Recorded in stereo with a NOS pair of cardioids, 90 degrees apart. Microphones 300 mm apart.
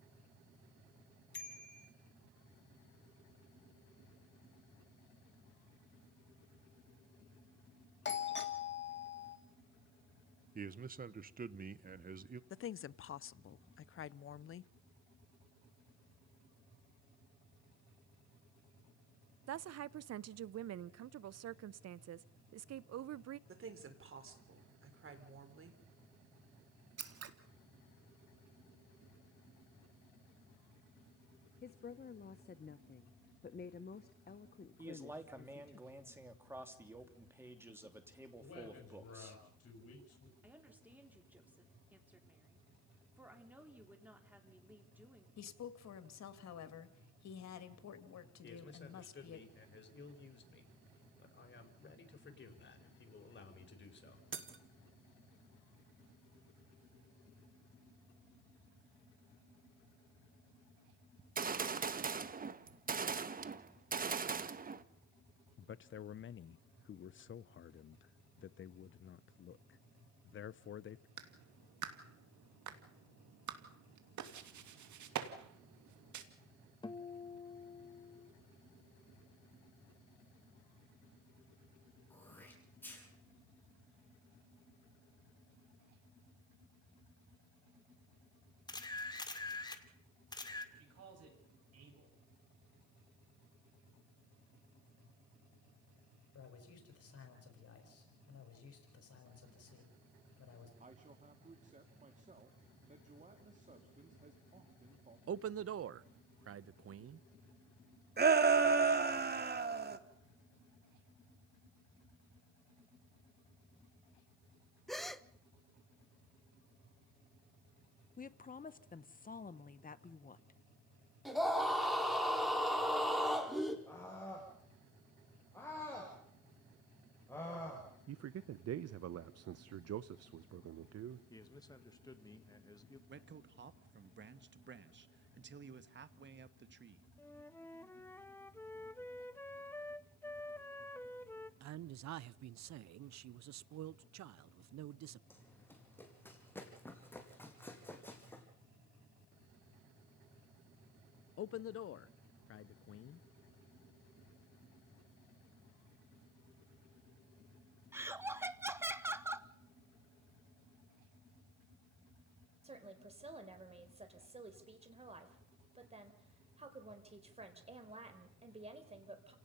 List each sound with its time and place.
1.3 s a bicycle bell: 35° left, 3.5 m
8.1 s a doorbell: 35° left, 2 m
10.6 s a man speaking: 30° right, 1.1 m
12.5 s a woman speaking: 45° left, 0.7 m
19.5 s a woman speaking: 55° right, 0.7 m
23.5 s a woman speaking: 45° right, 4.5 m
27.0 s scissors: 55° right, 2 m
31.6 s a woman speaking: 30° left, 1.1 m
34.8 s a man speaking: 10° right, 3 m
38.4 s a man speaking: 50° left, 6 m
40.4 s a woman speaking: 5° right, 4.5 m
45.4 s a woman speaking: 60° left, 2.5 m
48.4 s a man speaking: 40° left, 5 m
54.3 s breaking glass: 40° right, 2.5 m
61.2 s a gunshot: 30° right, 1.2 m
65.6 s a man speaking: 45° left, 0.6 m
71.2 s a clap: 70° right, 2.5 m
76.8 s a guitar: 15° left, 1.7 m
82.1 s throat clearing: 5° left, 8.5 m
88.7 s a camera shutter: 15° left, 2.5 m
90.8 s a man speaking: 55° right, 9.5 m
96.3 s a man speaking: 50° left, 4.5 m
100.8 s a man speaking: 25° right, 2.5 m
105.3 s a man speaking: 50° right, 0.9 m
108.2 s a shout: 30° right, 3 m
114.9 s a gasp: straight ahead, 1.0 m
118.2 s a woman speaking: 30° left, 1.5 m
121.2 s a scream: straight ahead, 4.5 m
123.9 s a scream: 10° left, 7 m
128.1 s a man speaking: 55° right, 0.8 m
131.3 s a man speaking: 10° left, 1.9 m
133.1 s a man speaking: 40° right, 1.6 m
137.2 s a flute: 5° left, 0.7 m
141.6 s a man speaking: 65° right, 0.6 m
145.3 s running footsteps: 5° left, 4.5 m
151.4 s a man speaking: 45° left, 0.6 m
157.9 s laughter: 10° right, 1.5 m
162.6 s a woman speaking: 20° right, 4.5 m